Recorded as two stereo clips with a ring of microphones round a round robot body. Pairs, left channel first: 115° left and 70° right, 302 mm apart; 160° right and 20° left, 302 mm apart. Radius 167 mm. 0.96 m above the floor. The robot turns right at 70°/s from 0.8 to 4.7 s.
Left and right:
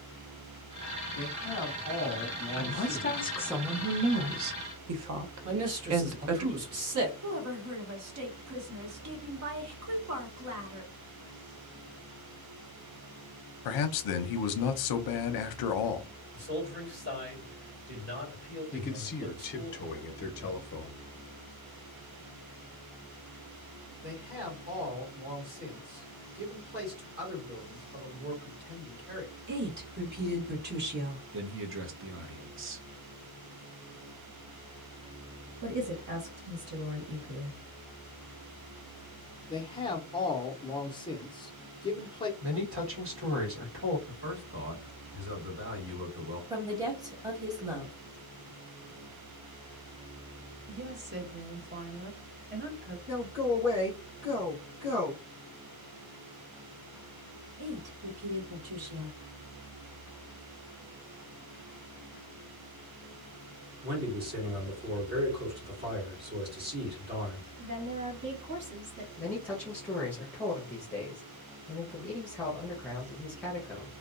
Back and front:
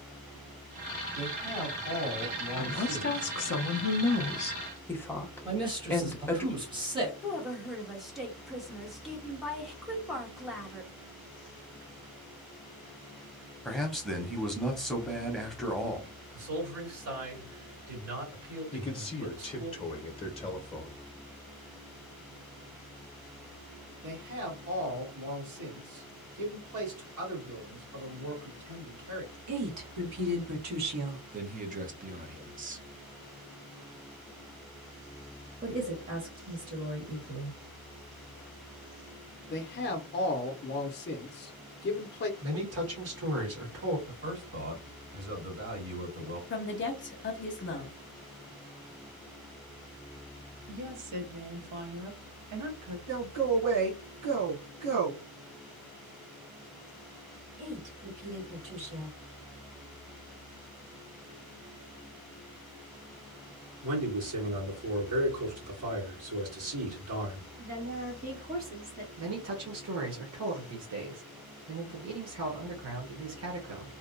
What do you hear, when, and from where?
1.1 s a man speaking: 95° left, 1.9 m; by 3.4 s 110° right, 1.9 m
2.6 s a woman speaking: 135° left, 0.7 m; by 6.5 s 75° right, 0.7 m
5.5 s a man speaking: 50° right, 1.2 m
7.2 s a woman speaking: 65° right, 1.0 m
13.7 s a man speaking: 115° left, 0.5 m
16.3 s a man speaking: 15° right, 1.9 m
18.7 s a man speaking: 140° left, 0.7 m
24.0 s a man speaking: 5° right, 1.7 m
29.5 s a woman speaking: 10° right, 1.1 m
31.3 s a man speaking: 35° right, 0.7 m
35.6 s a woman speaking: 35° right, 1.3 m
39.5 s a man speaking: 175° left, 0.5 m
42.4 s a man speaking: 20° right, 1.5 m
44.1 s a man speaking: 15° right, 1.9 m
46.5 s a woman speaking: 140° right, 0.9 m
50.7 s a woman speaking: 10° right, 0.9 m
53.1 s a man speaking: 15° left, 1.0 m
57.6 s a woman speaking: 25° right, 1.4 m
63.8 s a man speaking: 10° right, 1.6 m
67.6 s a woman speaking: 40° right, 1.4 m
69.2 s a man speaking: 30° left, 0.8 m